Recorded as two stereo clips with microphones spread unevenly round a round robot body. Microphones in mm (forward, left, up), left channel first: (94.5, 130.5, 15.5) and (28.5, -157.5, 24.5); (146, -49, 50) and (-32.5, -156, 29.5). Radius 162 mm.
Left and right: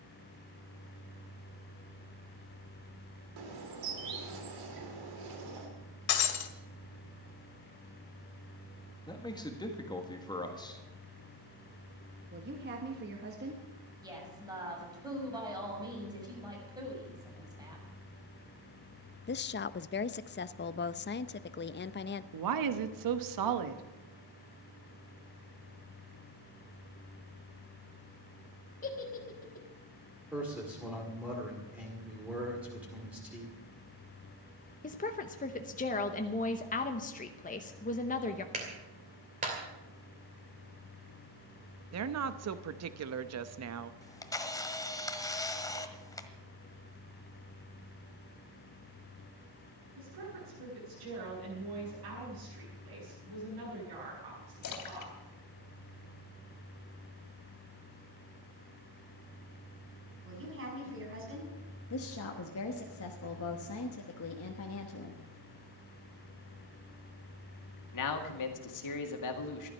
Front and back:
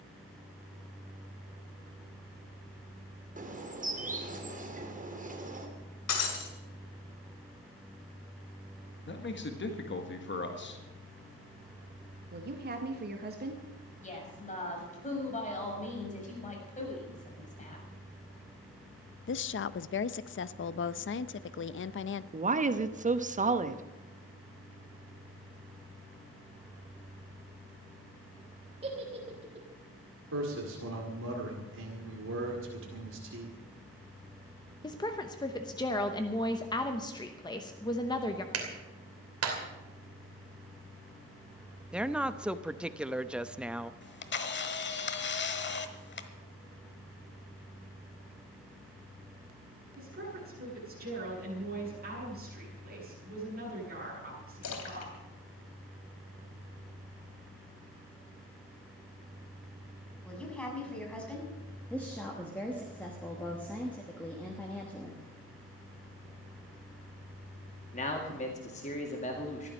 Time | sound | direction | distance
3.4 | a bird | 100° right | 3 m
6.1 | breaking glass | 75° left | 1.7 m
9.1 | a man speaking | 5° left | 1.6 m
12.3 | a woman speaking | 155° right | 1.4 m
14.0 | a woman speaking | 25° right | 6.5 m
19.3 | a woman speaking | 30° left | 0.6 m
22.3 | a woman speaking | 95° right | 1.0 m
28.8 | a giggle | 145° left | 1.1 m
30.3 | a man speaking | 170° left | 1.9 m
34.8 | a woman speaking | 95° left | 0.9 m
38.5 | a clap | 175° right | 2.5 m
41.9 | a woman speaking | 65° right | 0.8 m
44.0 | a camera shutter | 5° right | 1.4 m
50.0 | a woman speaking | 105° right | 7.5 m
54.6 | a splash | 45° left | 3 m
60.2 | a woman speaking | 55° right | 6.5 m
61.9 | a woman speaking | 120° left | 1.1 m
67.9 | a man speaking | 95° left | 2.0 m